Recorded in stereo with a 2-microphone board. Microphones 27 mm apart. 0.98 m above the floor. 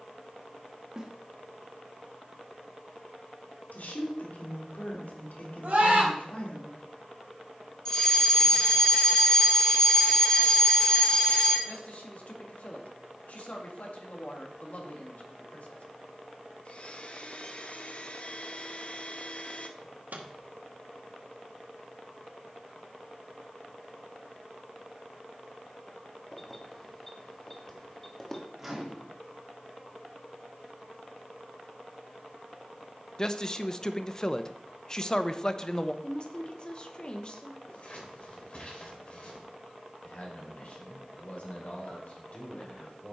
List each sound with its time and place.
0.9 s a snare drum: 25° right (ahead or behind), 0.9 m
3.7 s a woman speaking: 75° left (ahead or behind), 2.5 m
5.6 s a scream: 85° right, 3.5 m
7.8 s a fire alarm: 25° left (ahead or behind), 2.5 m
11.7 s a man speaking: 60° left (ahead or behind), 1.9 m
16.6 s a blender: 45° left (ahead or behind), 0.9 m
19.8 s a microwave: 80° right, 1.1 m
26.3 s keys jangling: 15° left (ahead or behind), 1.5 m
28.6 s a microwave: 10° right (ahead or behind), 1.9 m
33.2 s a man speaking: 20° left (ahead or behind), 0.6 m
36.0 s a woman speaking: 35° left (ahead or behind), 0.9 m
37.7 s scissors: 50° left (ahead or behind), 3 m
40.0 s a man speaking: 65° left (ahead or behind), 3 m